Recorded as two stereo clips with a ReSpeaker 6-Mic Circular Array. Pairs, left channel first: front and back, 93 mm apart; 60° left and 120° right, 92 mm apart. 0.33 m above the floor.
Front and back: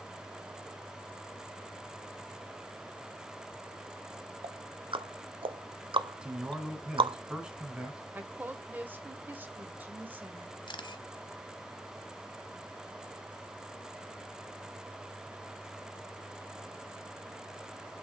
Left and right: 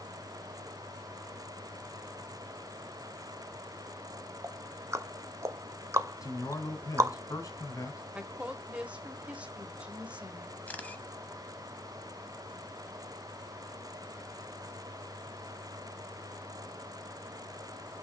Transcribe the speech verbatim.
Your little pen, first and back. I quote this from his speech in the Senate.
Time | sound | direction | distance
4.4 | ticking | 175° right | 0.6 m
6.2 | a man speaking | 100° left | 2 m
8.1 | a woman speaking | 170° right | 1.1 m
10.7 | a camera shutter | 10° right | 0.9 m